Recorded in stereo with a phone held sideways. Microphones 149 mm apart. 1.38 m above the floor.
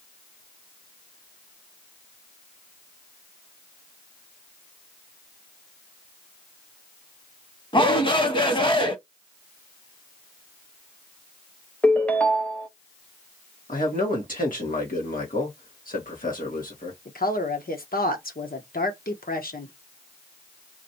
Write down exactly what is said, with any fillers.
I have no intention, my good Michael, said Professor Lucifer. The color of his thoughts was a dark depression.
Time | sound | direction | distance
7.7 | a shout | 35° left (ahead or behind) | 0.8 m
11.8 | a ringtone | 10° left (ahead or behind) | 0.6 m
13.7 | a man speaking | 70° left (ahead or behind) | 2 m
17.1 | a woman speaking | 80° left | 0.9 m